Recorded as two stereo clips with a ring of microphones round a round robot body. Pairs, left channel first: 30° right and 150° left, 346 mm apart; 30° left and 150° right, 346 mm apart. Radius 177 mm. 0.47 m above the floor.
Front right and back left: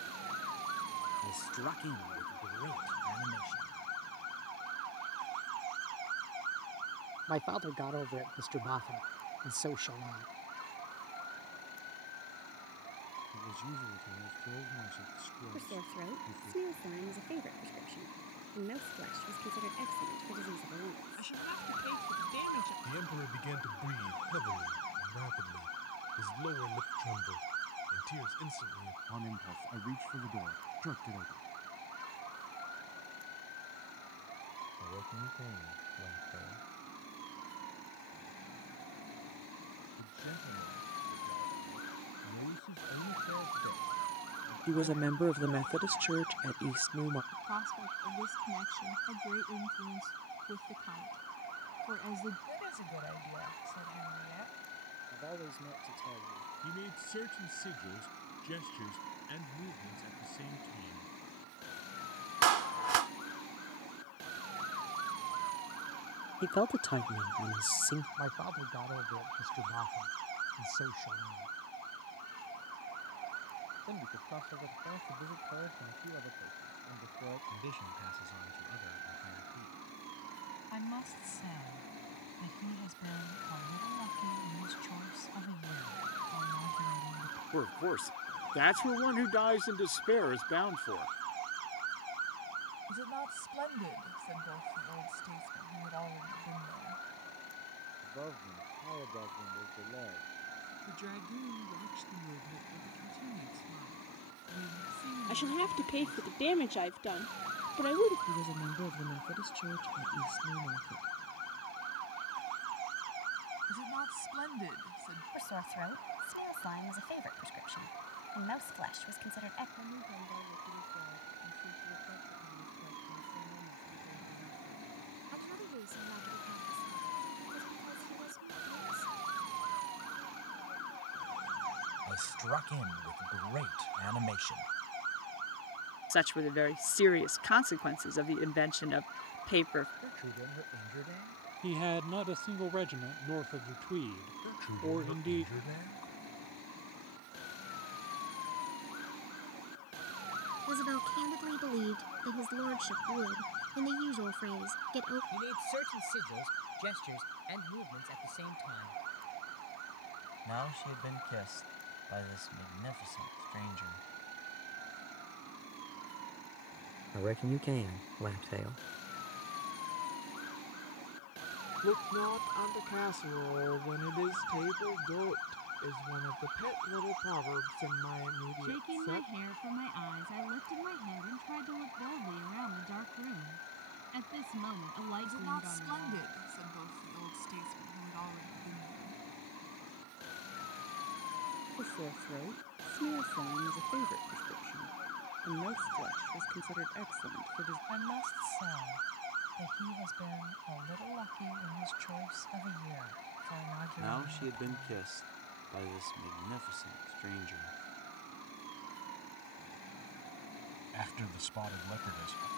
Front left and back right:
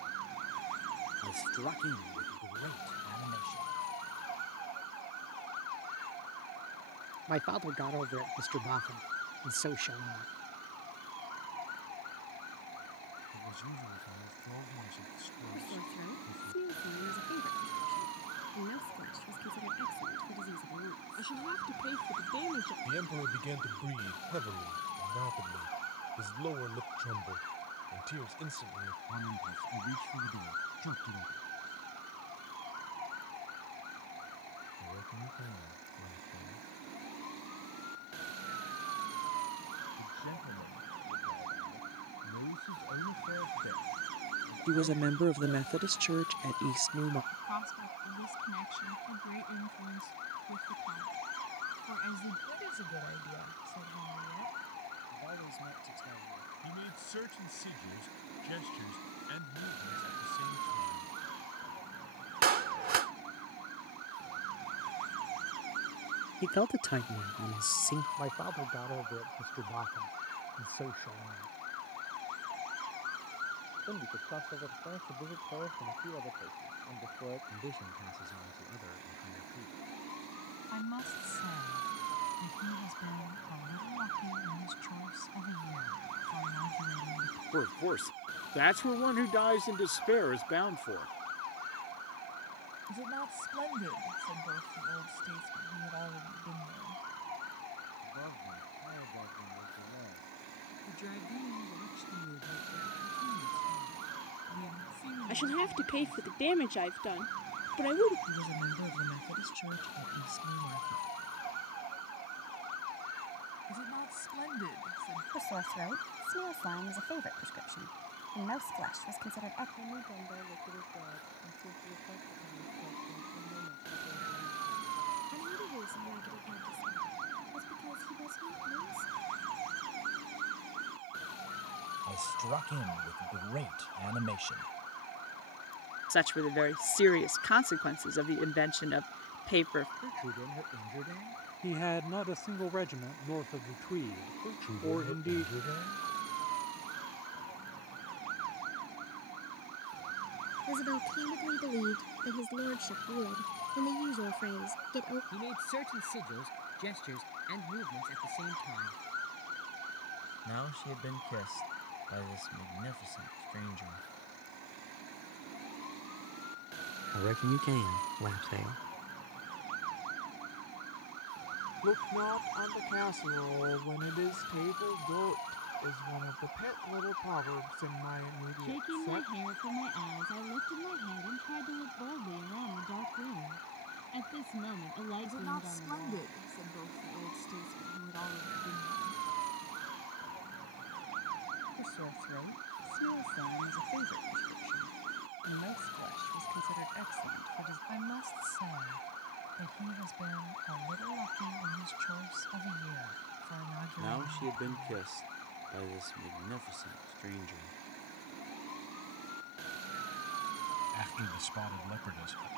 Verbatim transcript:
I struck in with great animation. My father got over it, Mister Boffin, and so shall I. It was usually found twelve magic scrolls. The sore throat, smear saline was a favorite prescription, and mouse flesh was considered excellent for disease of the lungs. I should like to pay for the damage. The Emperor began to breathe heavily and rapidly. His lower lip trembled, and tears instantly. On impulse, I reached for the door, jerked it open. I reckon you can, young fellow. The gentleman knows his own affairs best. He was a member of the Methodist Church at East Newmarket. The prospect of this connection had great influence with the Count, for as the... That's a good idea, said Henrietta. I've always meant to tell you. He made certain sigils, gestures, and movements at the same time. He felt a tightening on his sink. My father got over it, Mister Boffin, and so shall I. Then we could cross over to France to visit Paris and a few other places, and before condition passes on to either of my people. I must say that he has been a little lucky in his choice of a year for inaugurating the... Well, of course. That's where one who dies in despair is bound for. Is it not splendid, said both the old statesmen who had already been there. Above them, high above them was the law. The dragoon watched the movement with a continued smile. When, I shall have to pay for the damage I've done, but I wouldn't. He was a member of the Methodist Church at East Newmarket. Is it not splendid, said... For sore throat, snail slime was a favorite prescription, and mouse flesh was considered excellent. I struck in with great animation. Such were the very serious consequences of the invention of paper. He had not a single regiment north of the Tweed, or indeed... Isabel candidly believed that his lordship would, in the usual phrase, get over... He made certain sigils, gestures, and movements at the same time. Now she had been kissed by this magnificent stranger. I reckon you can, Lamptail. Look not on the casserole when it is table d'hote, is one of the pet little proverbs in my immediate Shaking set. my hair from my eyes, I lifted my head and tried to look boldly around the dark room. At this moment, a light gleamed on the splendid, said both the old statesmen who had already been there. For sore throat, snail slime was a favorite prescription, and mouse flesh was considered excellent for his... I must say that he has been a little lucky in his choice of a year for inaugurating... Now she had been kissed by this magnificent stranger. After the spotted leopardess...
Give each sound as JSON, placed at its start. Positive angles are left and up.
{"t": 1.2, "sound": "a man speaking", "azimuth_deg": -85}
{"t": 7.3, "sound": "a man speaking", "azimuth_deg": -145}
{"t": 13.3, "sound": "a man speaking", "azimuth_deg": 40}
{"t": 15.5, "sound": "a woman speaking", "azimuth_deg": 80}
{"t": 21.2, "sound": "a woman speaking", "azimuth_deg": -50}
{"t": 22.9, "sound": "a man speaking", "azimuth_deg": -80}
{"t": 29.1, "sound": "a man speaking", "azimuth_deg": 65}
{"t": 34.8, "sound": "a man speaking", "azimuth_deg": 75}
{"t": 40.0, "sound": "a man speaking", "azimuth_deg": 0}
{"t": 44.7, "sound": "a woman speaking", "azimuth_deg": -130}
{"t": 47.3, "sound": "a woman speaking", "azimuth_deg": 70}
{"t": 52.5, "sound": "a woman speaking", "azimuth_deg": -25}
{"t": 55.1, "sound": "a man speaking", "azimuth_deg": 65}
{"t": 56.6, "sound": "a man speaking", "azimuth_deg": 35}
{"t": 62.4, "sound": "a clap", "azimuth_deg": 150}
{"t": 66.4, "sound": "a man speaking", "azimuth_deg": 20}
{"t": 68.2, "sound": "a man speaking", "azimuth_deg": 115}
{"t": 73.9, "sound": "a man speaking", "azimuth_deg": 110}
{"t": 77.5, "sound": "a man speaking", "azimuth_deg": 130}
{"t": 80.7, "sound": "a woman speaking", "azimuth_deg": -5}
{"t": 87.5, "sound": "a man speaking", "azimuth_deg": -5}
{"t": 92.9, "sound": "a woman speaking", "azimuth_deg": 145}
{"t": 98.0, "sound": "a man speaking", "azimuth_deg": 70}
{"t": 100.9, "sound": "a woman speaking", "azimuth_deg": 90}
{"t": 105.3, "sound": "a woman speaking", "azimuth_deg": 5}
{"t": 108.3, "sound": "a woman speaking", "azimuth_deg": 45}
{"t": 113.7, "sound": "a woman speaking", "azimuth_deg": 95}
{"t": 115.3, "sound": "a woman speaking", "azimuth_deg": -50}
{"t": 119.8, "sound": "a woman speaking", "azimuth_deg": 110}
{"t": 125.3, "sound": "a woman speaking", "azimuth_deg": 140}
{"t": 132.1, "sound": "a man speaking", "azimuth_deg": 140}
{"t": 136.1, "sound": "a woman speaking", "azimuth_deg": -5}
{"t": 140.0, "sound": "a man speaking", "azimuth_deg": 150}
{"t": 141.6, "sound": "a man speaking", "azimuth_deg": 100}
{"t": 144.4, "sound": "a man speaking", "azimuth_deg": -40}
{"t": 150.7, "sound": "a woman speaking", "azimuth_deg": 95}
{"t": 155.3, "sound": "a man speaking", "azimuth_deg": -30}
{"t": 160.4, "sound": "a man speaking", "azimuth_deg": -25}
{"t": 167.1, "sound": "a man speaking", "azimuth_deg": -125}
{"t": 171.8, "sound": "a woman speaking", "azimuth_deg": 10}
{"t": 178.6, "sound": "a woman speaking", "azimuth_deg": 105}
{"t": 185.2, "sound": "a woman speaking", "azimuth_deg": 110}
{"t": 191.8, "sound": "a woman speaking", "azimuth_deg": 55}
{"t": 197.9, "sound": "a woman speaking", "azimuth_deg": 165}
{"t": 204.0, "sound": "a man speaking", "azimuth_deg": 165}
{"t": 210.9, "sound": "a man speaking", "azimuth_deg": 170}